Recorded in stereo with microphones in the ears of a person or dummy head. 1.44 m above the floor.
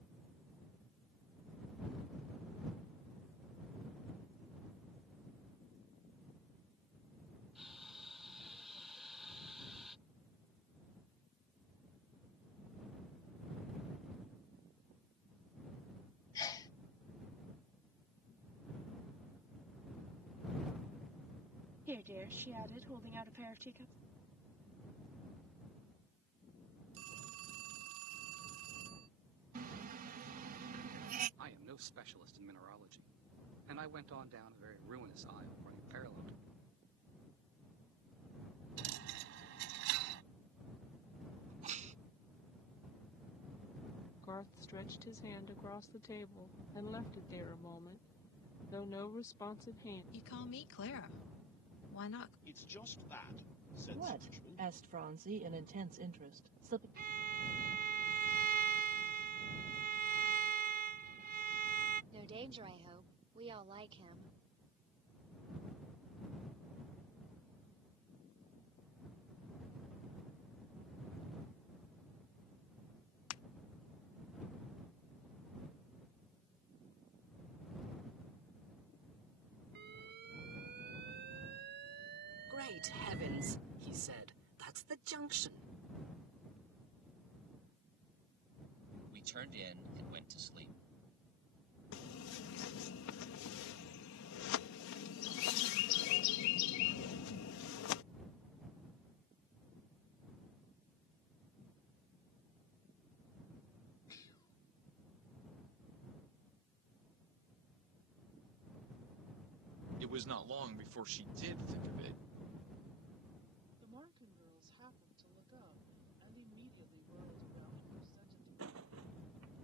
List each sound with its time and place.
7.5 s crushing: centre (ahead or behind)
16.4 s a sneeze: 20° left (ahead or behind)
21.9 s a woman speaking: 15° right (ahead or behind)
26.9 s a phone ringing: 70° right (ahead or behind)
29.6 s a running tap: 45° right (ahead or behind)
31.4 s a man speaking: 70° right (ahead or behind)
38.8 s a dropped coin: 65° right (ahead or behind)
41.5 s a crack: 40° right (ahead or behind)
44.2 s a woman speaking: 15° left (ahead or behind)
50.1 s a woman speaking: 70° left (ahead or behind)
52.5 s a man speaking: 10° left (ahead or behind)
54.0 s a woman speaking: 45° right (ahead or behind)
57.0 s a violin: 45° right (ahead or behind)
62.1 s a woman speaking: 30° right (ahead or behind)
73.3 s crushing: 80° left
79.8 s an alarm: 55° right (ahead or behind)
82.5 s a man speaking: 75° right (ahead or behind)
89.1 s a man speaking: 55° right (ahead or behind)
91.9 s a bird: 75° left (ahead or behind)
104.1 s whispering: 20° left (ahead or behind)
110.0 s a man speaking: 75° right (ahead or behind)
113.8 s a woman speaking: 25° right (ahead or behind)
118.6 s a thud: 70° right (ahead or behind)